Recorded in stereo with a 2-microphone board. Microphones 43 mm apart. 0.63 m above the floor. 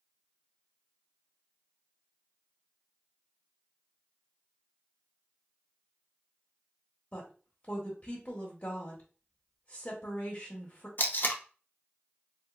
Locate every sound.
7.1 s a woman speaking: 40° left (ahead or behind), 1.0 m
11.0 s tape being pulled: 55° left (ahead or behind), 0.5 m